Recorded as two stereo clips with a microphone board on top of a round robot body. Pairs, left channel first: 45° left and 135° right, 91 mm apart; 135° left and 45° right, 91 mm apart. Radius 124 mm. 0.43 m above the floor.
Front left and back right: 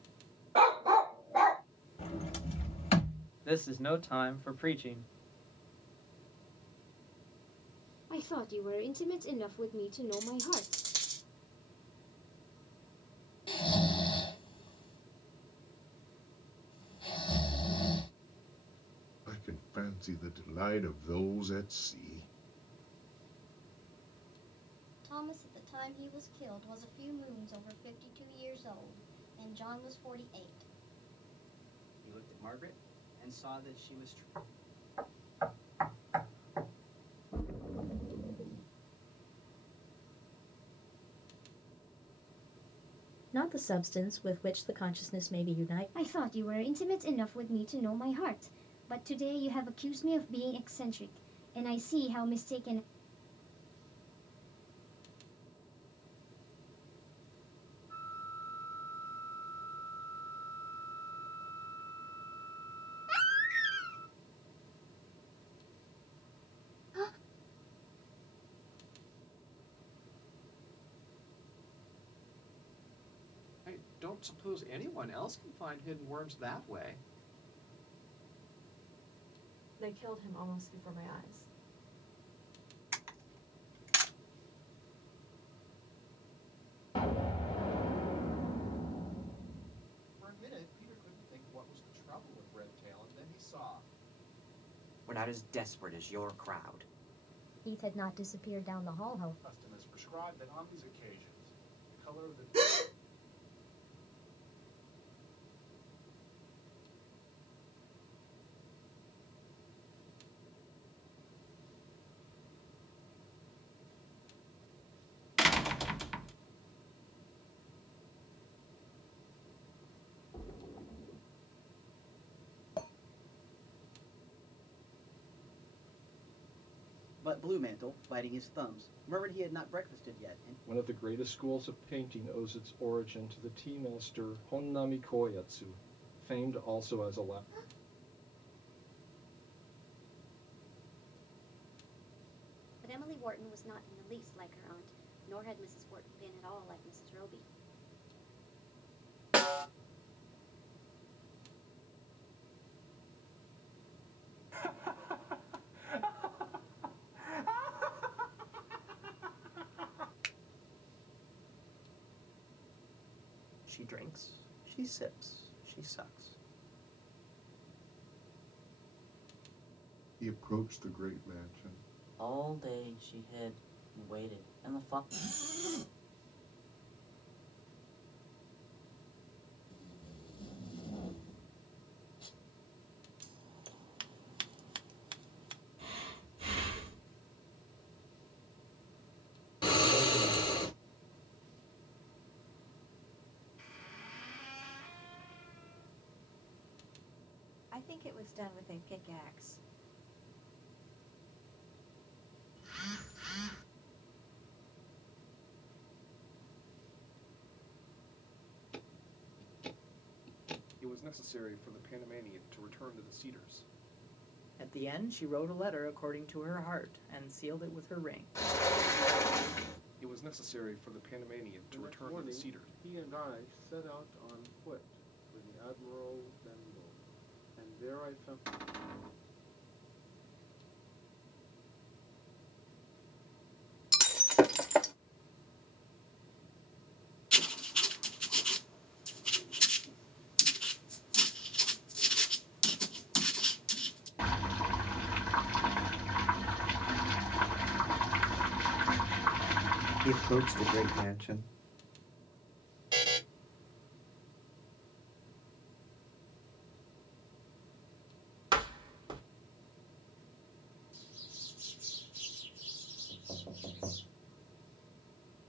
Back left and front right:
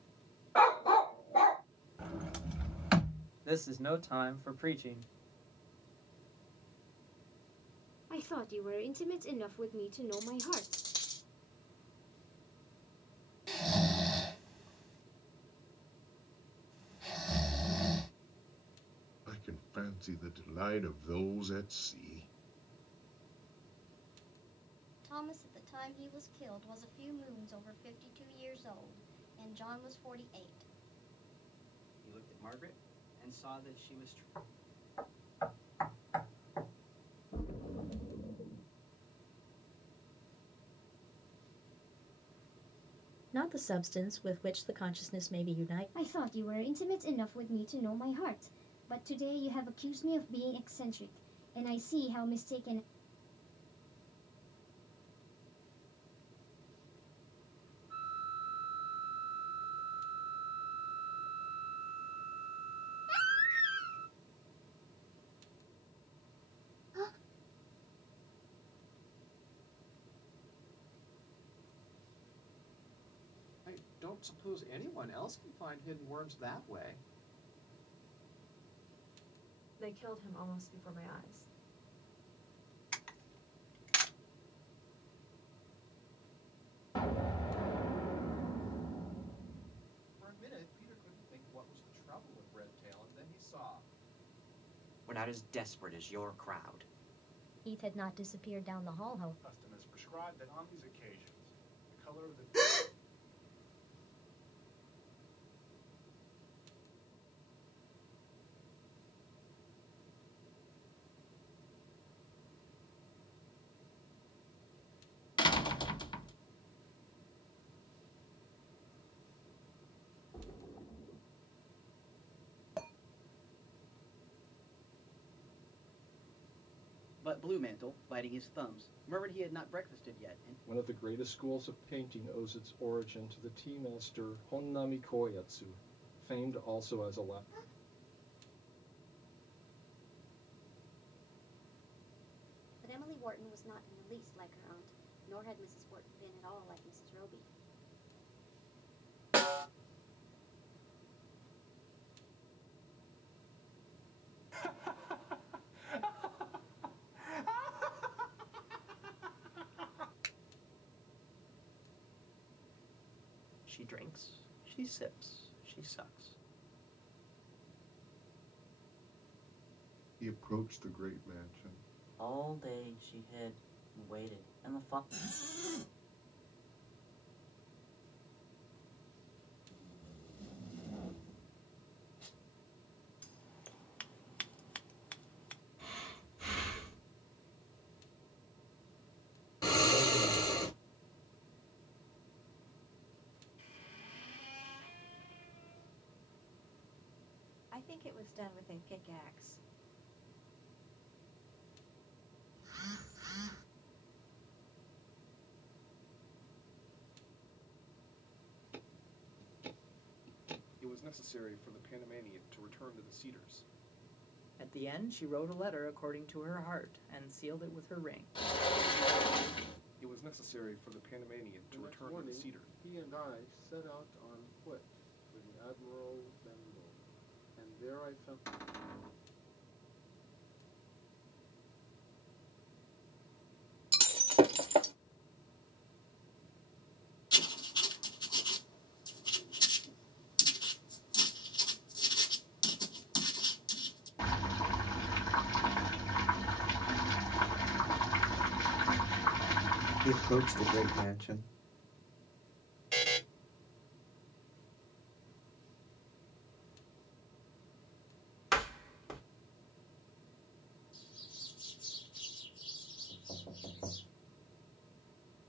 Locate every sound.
0.6 s a dog barking: 145° right, 0.6 m; by 1.6 s 130° left, 1.1 m
2.0 s a sliding door: 40° left, 0.5 m
3.5 s a man speaking: 15° right, 0.8 m
8.1 s a woman speaking: 70° left, 1.1 m
10.1 s a dropped coin: straight behind, 1.2 m
13.5 s snoring: 45° left, 0.7 m
19.3 s a man speaking: 55° left, 1.3 m
25.0 s a woman speaking: 125° right, 1.3 m
32.0 s a man speaking: 165° right, 1.7 m
34.4 s knocking: straight behind, 1.3 m
37.3 s a splash: 125° left, 0.5 m
43.3 s a woman speaking: 30° left, 0.7 m
46.0 s a woman speaking: 120° left, 0.8 m
57.9 s a flute: 55° left, 1.1 m
63.1 s a baby crying: 140° left, 1.5 m
66.9 s a gasp: 60° right, 0.9 m
73.7 s a man speaking: 145° left, 1.4 m
79.8 s a woman speaking: 140° right, 1.7 m
82.9 s a camera shutter: 165° right, 1.4 m
87.0 s an explosion: 85° left, 0.6 m
90.2 s a man speaking: 160° right, 1.8 m
95.1 s a man speaking: 145° right, 1.2 m
97.7 s a woman speaking: 60° left, 0.8 m
99.4 s a man speaking: 150° right, 1.8 m
102.5 s a gasp: 135° right, 0.7 m
115.4 s a door slam: 135° left, 0.6 m
120.3 s a splash: 90° left, 0.6 m
122.8 s a clink: 45° left, 0.7 m
127.2 s a man speaking: 155° right, 1.0 m
130.7 s a man speaking: 165° left, 1.1 m
137.5 s a gasp: 165° right, 1.2 m
142.8 s a woman speaking: 125° left, 1.2 m
149.3 s a snare drum: 75° right, 1.2 m
154.5 s laughter: 135° right, 0.7 m
160.2 s a finger snap: 50° right, 0.7 m
163.7 s a man speaking: 160° right, 0.9 m
170.2 s a man speaking: 120° right, 1.6 m
172.2 s a man speaking: 165° right, 1.7 m
175.1 s a zipper: 150° right, 1.6 m
179.7 s tape being pulled: 60° left, 0.7 m
183.2 s scissors: 150° right, 0.5 m
185.8 s breathing: 140° right, 1.1 m
189.6 s snoring: 85° left, 0.9 m
193.6 s a squeak: 125° left, 0.5 m
197.7 s a woman speaking: 170° right, 1.4 m
202.6 s a phone buzzing: 50° right, 0.7 m
208.7 s ticking: 20° right, 0.7 m
210.8 s a man speaking: 170° right, 0.9 m
214.6 s a man speaking: 90° left, 0.9 m
218.3 s a sliding door: 105° left, 0.6 m
220.0 s a man speaking: 160° left, 0.8 m
221.7 s a man speaking: 170° left, 1.3 m
228.5 s a cupboard door: 170° left, 1.6 m
233.9 s breaking glass: 50° right, 0.7 m
237.3 s writing: 125° left, 0.6 m
244.2 s boiling: 160° left, 1.8 m
250.0 s a man speaking: 165° left, 1.4 m
252.9 s a buzzer: 145° right, 1.3 m
258.5 s a door slam: 135° right, 1.1 m
260.9 s a bird: 160° left, 1.1 m
263.1 s knocking: 165° left, 1.7 m